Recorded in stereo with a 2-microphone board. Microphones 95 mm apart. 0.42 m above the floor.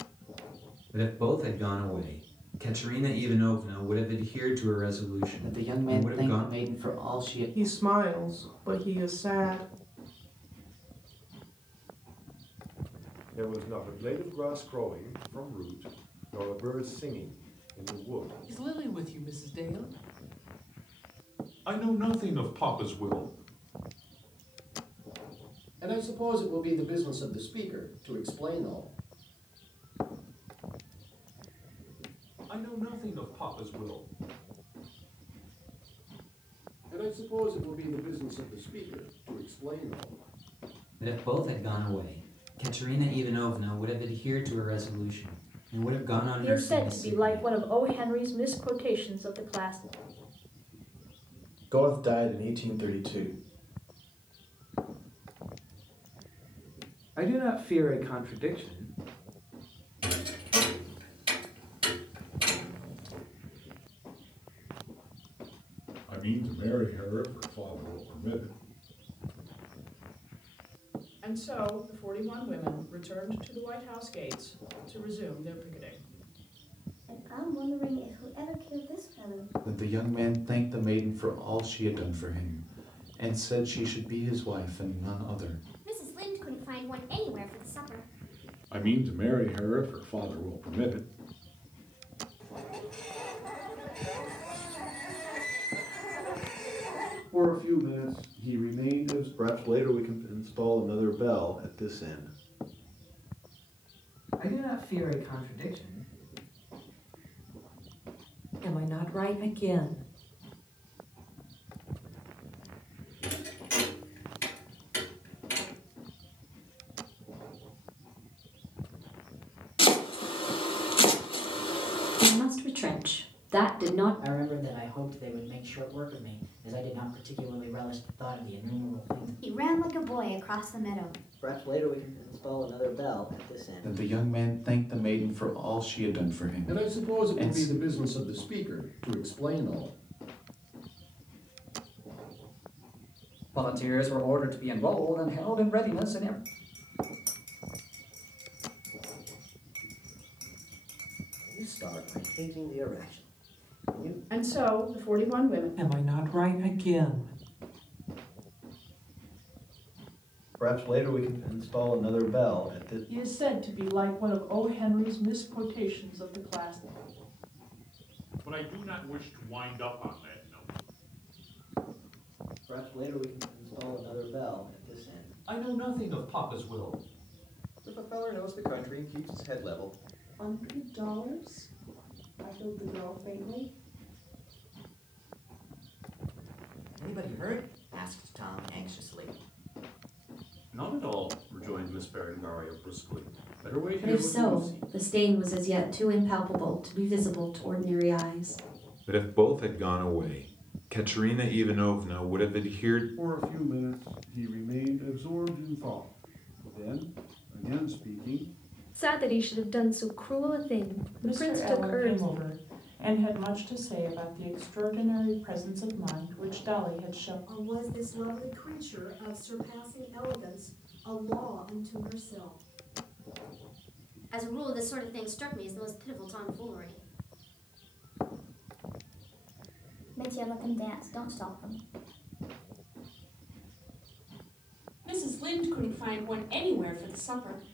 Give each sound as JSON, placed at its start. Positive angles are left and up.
{"t": 0.9, "sound": "a man speaking", "side_deg": -35, "distance_m": 2.0}
{"t": 5.4, "sound": "a man speaking", "side_deg": -65, "distance_m": 2.5}
{"t": 7.5, "sound": "a woman speaking", "side_deg": -30, "distance_m": 1.4}
{"t": 13.4, "sound": "a man speaking", "side_deg": -20, "distance_m": 1.2}
{"t": 18.5, "sound": "a woman speaking", "side_deg": -5, "distance_m": 1.3}
{"t": 21.7, "sound": "a man speaking", "side_deg": -5, "distance_m": 1.6}
{"t": 25.8, "sound": "a man speaking", "side_deg": -55, "distance_m": 2.5}
{"t": 32.5, "sound": "a man speaking", "side_deg": -35, "distance_m": 2.0}
{"t": 36.9, "sound": "a man speaking", "side_deg": -20, "distance_m": 1.2}
{"t": 41.0, "sound": "a man speaking", "side_deg": -40, "distance_m": 2.0}
{"t": 46.4, "sound": "a woman speaking", "side_deg": -20, "distance_m": 0.9}
{"t": 51.7, "sound": "a man speaking", "side_deg": -55, "distance_m": 1.6}
{"t": 57.2, "sound": "a man speaking", "side_deg": -10, "distance_m": 0.8}
{"t": 60.0, "sound": "a thud", "side_deg": -70, "distance_m": 2.5}
{"t": 66.1, "sound": "a man speaking", "side_deg": 55, "distance_m": 1.2}
{"t": 71.2, "sound": "a woman speaking", "side_deg": 5, "distance_m": 1.9}
{"t": 77.1, "sound": "a woman speaking", "side_deg": -50, "distance_m": 2.0}
{"t": 79.7, "sound": "a man speaking", "side_deg": -40, "distance_m": 1.5}
{"t": 85.8, "sound": "a woman speaking", "side_deg": -25, "distance_m": 1.7}
{"t": 88.7, "sound": "a man speaking", "side_deg": -15, "distance_m": 0.9}
{"t": 92.4, "sound": "a squeak", "side_deg": 5, "distance_m": 0.7}
{"t": 97.3, "sound": "a man speaking", "side_deg": -55, "distance_m": 2.0}
{"t": 99.4, "sound": "a man speaking", "side_deg": -35, "distance_m": 1.2}
{"t": 104.4, "sound": "a man speaking", "side_deg": 30, "distance_m": 2.0}
{"t": 108.6, "sound": "a woman speaking", "side_deg": 20, "distance_m": 1.0}
{"t": 113.2, "sound": "a thud", "side_deg": 25, "distance_m": 2.0}
{"t": 119.8, "sound": "chopping", "side_deg": 75, "distance_m": 0.8}
{"t": 122.2, "sound": "a woman speaking", "side_deg": -20, "distance_m": 0.9}
{"t": 124.2, "sound": "a man speaking", "side_deg": -45, "distance_m": 1.9}
{"t": 129.4, "sound": "a woman speaking", "side_deg": 15, "distance_m": 1.6}
{"t": 131.4, "sound": "a man speaking", "side_deg": 40, "distance_m": 1.0}
{"t": 133.8, "sound": "a man speaking", "side_deg": 5, "distance_m": 1.9}
{"t": 136.7, "sound": "a man speaking", "side_deg": 0, "distance_m": 1.4}
{"t": 143.6, "sound": "a man speaking", "side_deg": 30, "distance_m": 1.2}
{"t": 146.4, "sound": "cutlery clinking", "side_deg": -60, "distance_m": 1.8}
{"t": 151.5, "sound": "a man speaking", "side_deg": 25, "distance_m": 1.3}
{"t": 154.3, "sound": "a woman speaking", "side_deg": -30, "distance_m": 1.6}
{"t": 155.8, "sound": "a woman speaking", "side_deg": -15, "distance_m": 1.0}
{"t": 160.6, "sound": "a man speaking", "side_deg": 5, "distance_m": 2.0}
{"t": 163.1, "sound": "a woman speaking", "side_deg": -60, "distance_m": 2.5}
{"t": 168.4, "sound": "a man speaking", "side_deg": -15, "distance_m": 1.4}
{"t": 172.7, "sound": "a man speaking", "side_deg": -55, "distance_m": 2.0}
{"t": 175.5, "sound": "a man speaking", "side_deg": -65, "distance_m": 3.0}
{"t": 177.8, "sound": "a man speaking", "side_deg": 35, "distance_m": 1.1}
{"t": 180.4, "sound": "a woman speaking", "side_deg": -45, "distance_m": 1.4}
{"t": 187.0, "sound": "a man speaking", "side_deg": -55, "distance_m": 1.5}
{"t": 190.7, "sound": "a man speaking", "side_deg": -30, "distance_m": 1.6}
{"t": 194.0, "sound": "a woman speaking", "side_deg": -10, "distance_m": 1.6}
{"t": 199.1, "sound": "a man speaking", "side_deg": -20, "distance_m": 0.7}
{"t": 203.2, "sound": "a man speaking", "side_deg": -35, "distance_m": 1.4}
{"t": 208.9, "sound": "a woman speaking", "side_deg": 15, "distance_m": 0.8}
{"t": 211.2, "sound": "a woman speaking", "side_deg": -40, "distance_m": 1.4}
{"t": 217.5, "sound": "a woman speaking", "side_deg": -55, "distance_m": 2.5}
{"t": 224.3, "sound": "a woman speaking", "side_deg": 10, "distance_m": 1.2}
{"t": 230.2, "sound": "a woman speaking", "side_deg": 20, "distance_m": 0.9}
{"t": 235.1, "sound": "a woman speaking", "side_deg": -65, "distance_m": 2.5}